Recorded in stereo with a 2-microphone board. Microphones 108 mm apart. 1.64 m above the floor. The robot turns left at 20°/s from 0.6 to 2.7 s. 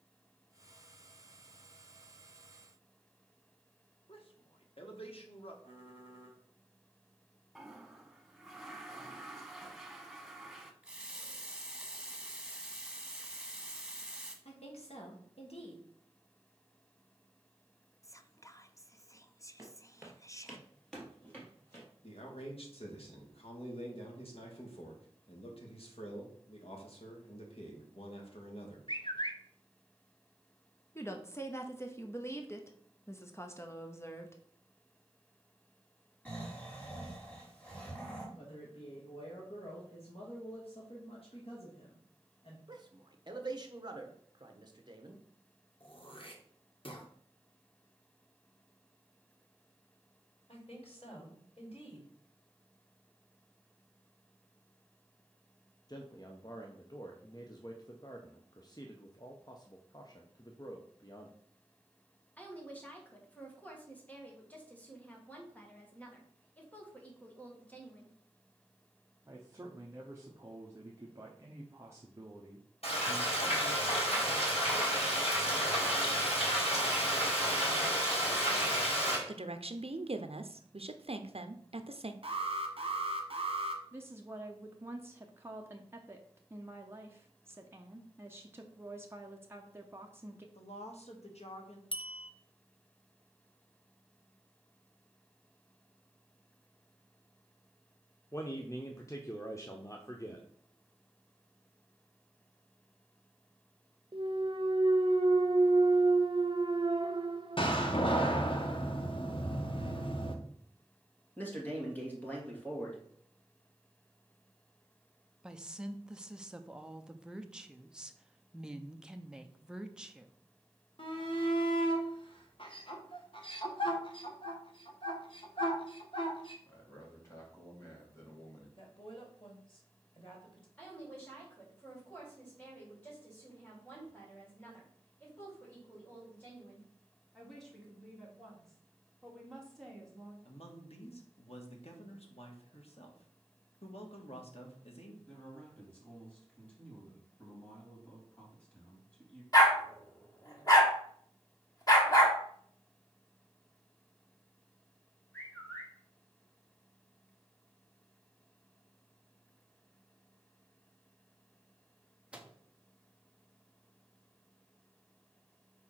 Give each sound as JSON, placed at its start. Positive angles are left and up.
{"t": 4.1, "sound": "a man speaking", "side_deg": 60, "distance_m": 1.3}
{"t": 5.6, "sound": "typing on a keyboard", "side_deg": 80, "distance_m": 2.5}
{"t": 7.5, "sound": "a toilet flushing", "side_deg": 0, "distance_m": 0.9}
{"t": 10.8, "sound": "a running tap", "side_deg": -10, "distance_m": 1.0}
{"t": 14.4, "sound": "a woman speaking", "side_deg": 70, "distance_m": 1.8}
{"t": 18.0, "sound": "whispering", "side_deg": 30, "distance_m": 0.5}
{"t": 19.6, "sound": "footsteps", "side_deg": -30, "distance_m": 2.0}
{"t": 22.0, "sound": "a man speaking", "side_deg": 65, "distance_m": 1.9}
{"t": 28.9, "sound": "a bird", "side_deg": 50, "distance_m": 0.6}
{"t": 30.9, "sound": "a woman speaking", "side_deg": 25, "distance_m": 0.8}
{"t": 36.2, "sound": "snoring", "side_deg": 15, "distance_m": 3.5}
{"t": 38.4, "sound": "a man speaking", "side_deg": 60, "distance_m": 1.6}
{"t": 42.7, "sound": "a man speaking", "side_deg": -40, "distance_m": 1.2}
{"t": 45.8, "sound": "throat clearing", "side_deg": 55, "distance_m": 1.3}
{"t": 50.5, "sound": "a woman speaking", "side_deg": 75, "distance_m": 3.5}
{"t": 55.9, "sound": "a man speaking", "side_deg": 35, "distance_m": 0.7}
{"t": 62.4, "sound": "a woman speaking", "side_deg": 15, "distance_m": 1.8}
{"t": 69.3, "sound": "a man speaking", "side_deg": -25, "distance_m": 1.0}
{"t": 72.8, "sound": "frying", "side_deg": 70, "distance_m": 4.0}
{"t": 79.3, "sound": "a woman speaking", "side_deg": -65, "distance_m": 0.6}
{"t": 82.2, "sound": "an alarm", "side_deg": -55, "distance_m": 1.3}
{"t": 83.9, "sound": "a woman speaking", "side_deg": -20, "distance_m": 0.7}
{"t": 90.5, "sound": "a woman speaking", "side_deg": 80, "distance_m": 1.3}
{"t": 91.9, "sound": "a bell", "side_deg": 55, "distance_m": 0.5}
{"t": 98.3, "sound": "a man speaking", "side_deg": 30, "distance_m": 0.7}
{"t": 104.1, "sound": "a clunk", "side_deg": -50, "distance_m": 0.5}
{"t": 107.6, "sound": "a door slam", "side_deg": 50, "distance_m": 0.8}
{"t": 111.4, "sound": "a man speaking", "side_deg": 15, "distance_m": 2.5}
{"t": 115.4, "sound": "a woman speaking", "side_deg": -5, "distance_m": 0.7}
{"t": 121.0, "sound": "a shout", "side_deg": 55, "distance_m": 1.6}
{"t": 126.7, "sound": "a man speaking", "side_deg": 30, "distance_m": 2.5}
{"t": 128.8, "sound": "a woman speaking", "side_deg": 50, "distance_m": 2.5}
{"t": 130.8, "sound": "a woman speaking", "side_deg": 15, "distance_m": 3.0}
{"t": 137.3, "sound": "a woman speaking", "side_deg": 5, "distance_m": 2.5}
{"t": 140.4, "sound": "a man speaking", "side_deg": 70, "distance_m": 1.5}
{"t": 145.2, "sound": "a man speaking", "side_deg": 15, "distance_m": 3.5}
{"t": 149.5, "sound": "a dog barking", "side_deg": 35, "distance_m": 1.3}
{"t": 155.3, "sound": "a bird", "side_deg": 20, "distance_m": 2.0}
{"t": 162.3, "sound": "a microwave", "side_deg": -10, "distance_m": 0.8}